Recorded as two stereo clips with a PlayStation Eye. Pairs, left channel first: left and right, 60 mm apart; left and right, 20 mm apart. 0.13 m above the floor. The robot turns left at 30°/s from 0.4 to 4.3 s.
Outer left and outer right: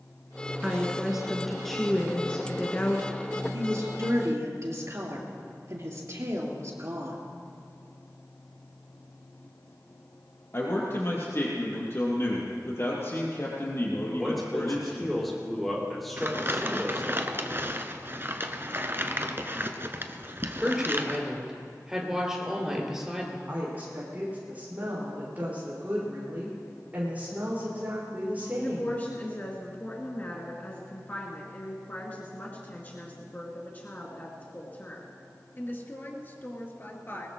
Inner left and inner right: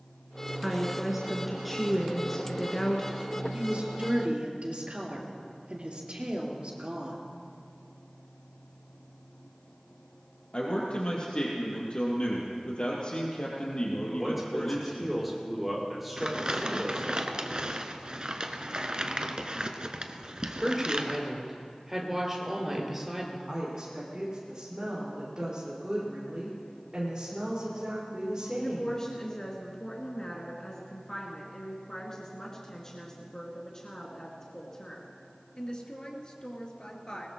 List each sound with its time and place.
0.6 s a woman speaking: 155° right, 1.6 m; by 3.1 s 130° left, 1.6 m
3.5 s a woman speaking: 60° right (ahead or behind), 3 m; by 7.2 s 55° right (ahead or behind), 3 m
10.5 s a man speaking: 45° left (ahead or behind), 3 m
14.2 s a man speaking: centre (ahead or behind), 4 m
16.2 s crumpling: 40° right (ahead or behind), 0.9 m
20.6 s a woman speaking: 10° right (ahead or behind), 3.5 m
23.5 s a woman speaking: 25° right (ahead or behind), 5.5 m
28.6 s a woman speaking: 30° left (ahead or behind), 1.7 m
35.6 s a woman speaking: 35° left (ahead or behind), 2.5 m